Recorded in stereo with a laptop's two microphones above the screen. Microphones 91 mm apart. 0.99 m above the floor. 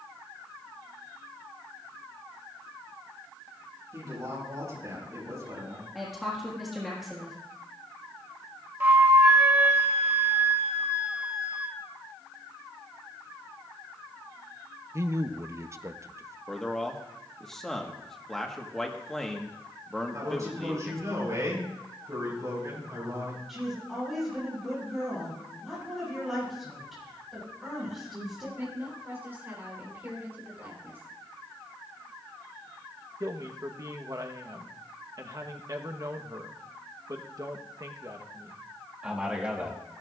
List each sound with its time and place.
3.9 s a woman speaking: 35° right (ahead or behind), 6 m
6.0 s a woman speaking: centre (ahead or behind), 1.7 m
8.8 s a flute: 20° right (ahead or behind), 1.0 m
14.9 s a man speaking: 30° right (ahead or behind), 0.8 m
16.5 s a man speaking: 5° left (ahead or behind), 1.4 m
20.1 s a man speaking: 40° right (ahead or behind), 4.5 m
23.5 s a woman speaking: centre (ahead or behind), 7 m
28.6 s a woman speaking: 25° right (ahead or behind), 4 m
33.2 s a man speaking: 40° right (ahead or behind), 1.1 m
39.0 s a man speaking: 15° right (ahead or behind), 1.2 m